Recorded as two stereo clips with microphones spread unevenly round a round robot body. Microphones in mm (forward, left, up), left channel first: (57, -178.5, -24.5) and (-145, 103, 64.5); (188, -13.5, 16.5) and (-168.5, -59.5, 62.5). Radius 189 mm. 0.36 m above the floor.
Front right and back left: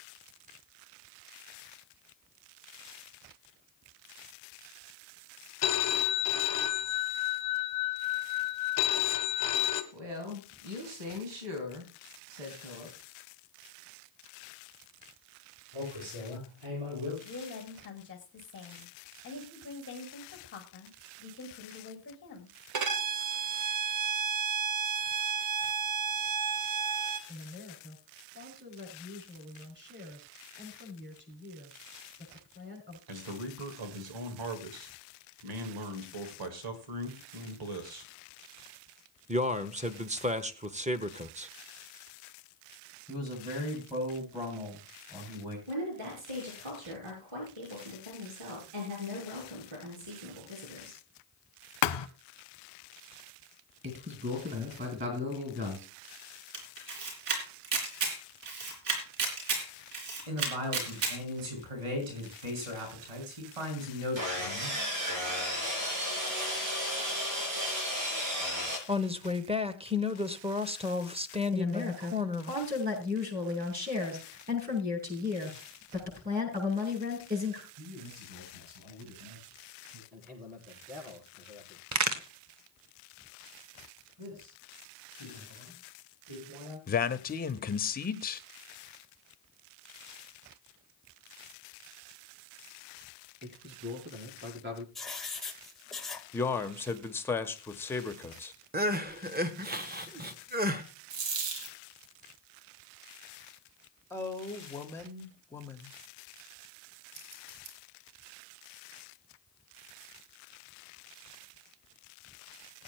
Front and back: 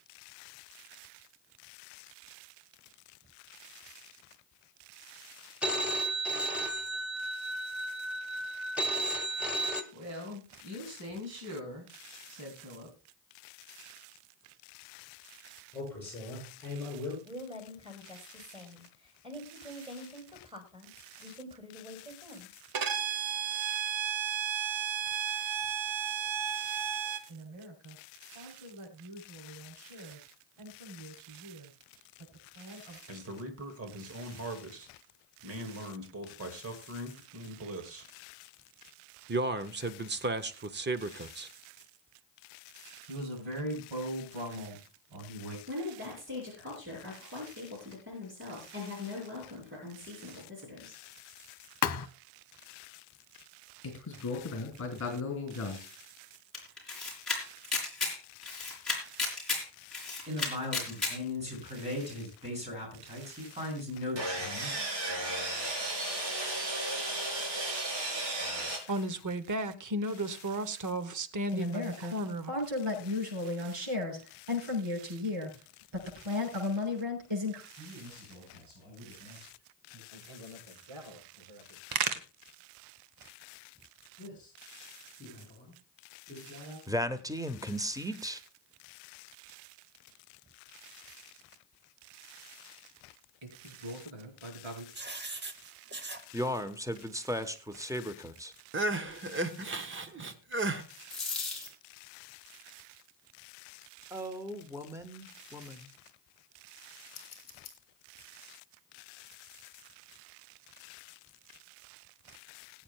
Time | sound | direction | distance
5.6 | a phone ringing | 80° right | 1.6 m
9.9 | a woman speaking | 135° left | 3 m
15.7 | a man speaking | 90° left | 9 m
17.2 | a woman speaking | 95° right | 2.5 m
22.7 | a violin | 165° left | 1.3 m
27.3 | a woman speaking | 170° right | 7 m
33.1 | a man speaking | 140° left | 1.9 m
39.3 | a man speaking | 155° right | 0.8 m
43.1 | a man speaking | 155° right | 7 m
45.7 | a woman speaking | 125° left | 6.5 m
51.8 | a thud | 40° right | 1.0 m
53.8 | a man speaking | 60° left | 3.5 m
56.5 | a camera shutter | 95° left | 4 m
60.3 | a man speaking | 115° left | 5.5 m
64.2 | sawing | 160° left | 5 m
68.9 | a woman speaking | 150° right | 1.2 m
71.5 | a woman speaking | 165° right | 7.5 m
77.7 | a man speaking | 130° left | 9.5 m
80.1 | a man speaking | 165° right | 7 m
81.9 | a crack | 170° left | 1.3 m
84.2 | a man speaking | 75° left | 4.5 m
86.9 | a man speaking | 90° right | 1.1 m
93.4 | a man speaking | 170° right | 5 m
95.0 | writing | 120° right | 1.4 m
96.3 | a man speaking | 85° right | 1.1 m
98.7 | crying | 170° right | 1.2 m
101.1 | a dropped coin | 95° left | 2.5 m
104.1 | a woman speaking | 85° right | 1.3 m
107.2 | scissors | 70° left | 3 m